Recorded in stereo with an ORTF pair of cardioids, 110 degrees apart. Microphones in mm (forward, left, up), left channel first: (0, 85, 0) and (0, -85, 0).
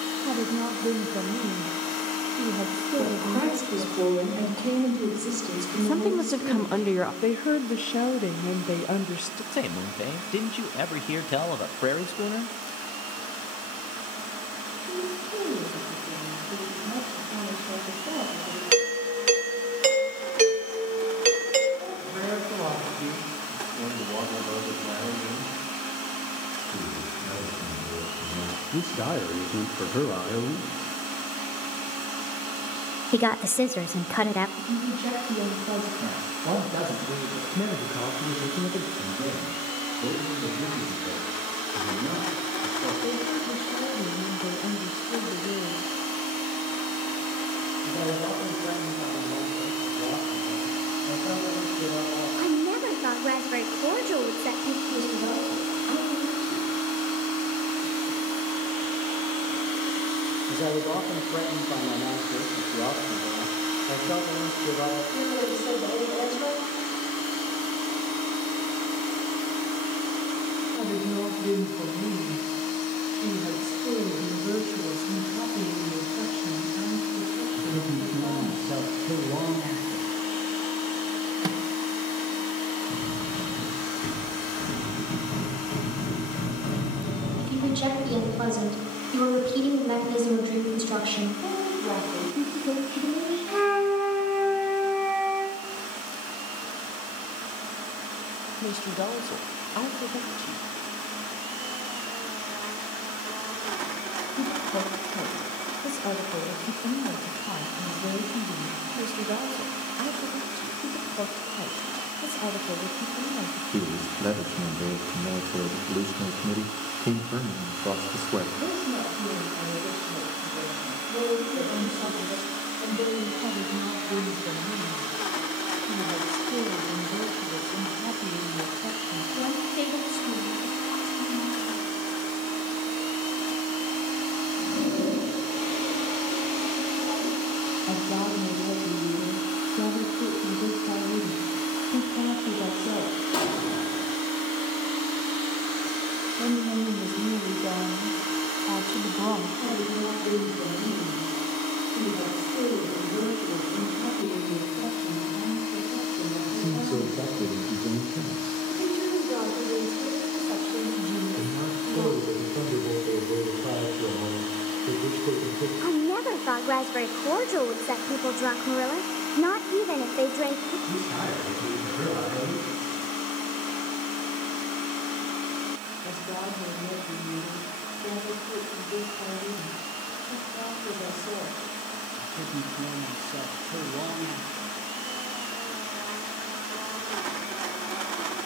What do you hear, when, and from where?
0.2 s a woman speaking: 25° right, 1.3 m
3.0 s a woman speaking: 20° right, 5.5 m
5.8 s a woman speaking: 5° left, 0.5 m
7.2 s a woman speaking: 45° left, 0.6 m
9.5 s a man speaking: 45° left, 0.5 m
14.8 s a woman speaking: 30° right, 3.5 m
18.7 s a doorbell: 50° right, 0.8 m
21.8 s a man speaking: 25° right, 2.5 m
26.7 s a man speaking: 15° left, 8 m
28.7 s a man speaking: 15° left, 0.9 m
33.1 s a woman speaking: 15° left, 0.7 m
34.6 s a woman speaking: 65° right, 2.0 m
36.0 s a man speaking: 55° right, 1.9 m
37.5 s a man speaking: 30° left, 1.6 m
39.0 s a man speaking: 35° right, 3 m
43.0 s a woman speaking: 50° left, 1.4 m
47.8 s a man speaking: 30° left, 9.5 m
52.4 s a woman speaking: 65° right, 0.6 m
54.9 s a woman speaking: 65° right, 4.5 m
60.5 s a man speaking: 25° left, 2 m
65.1 s a woman speaking: 25° left, 6.5 m
70.7 s a woman speaking: straight ahead, 7.5 m
77.5 s a man speaking: 15° right, 2 m
81.4 s a microwave: 25° right, 0.9 m
82.9 s cutlery clinking: 60° left, 7.5 m
87.4 s a woman speaking: 30° right, 7 m
91.4 s a woman speaking: 15° left, 3 m
93.5 s a flute: 5° right, 2 m
98.6 s a woman speaking: 55° left, 1.1 m
104.4 s a woman speaking: 40° left, 2.5 m
109.0 s a woman speaking: 60° right, 1.4 m
110.8 s a woman speaking: 30° left, 1.6 m
113.7 s a man speaking: 15° right, 1.6 m
118.5 s a woman speaking: 45° right, 3.5 m
121.4 s a woman speaking: 55° left, 7.5 m
123.4 s a woman speaking: 40° right, 2 m
129.3 s a woman speaking: 55° left, 3 m
134.6 s a toilet flushing: 45° left, 8.5 m
137.9 s a woman speaking: 40° left, 2.5 m
143.3 s an explosion: 30° left, 2 m
146.4 s a woman speaking: 15° right, 2 m
149.6 s a woman speaking: 65° left, 5.5 m
156.5 s a man speaking: 5° left, 1.7 m
158.7 s a woman speaking: 15° right, 7.5 m
161.4 s a man speaking: 45° right, 5 m
165.8 s a woman speaking: 15° left, 0.8 m
170.9 s a man speaking: 10° right, 7.5 m
176.0 s a woman speaking: 40° left, 6 m
182.2 s a man speaking: 40° right, 1.5 m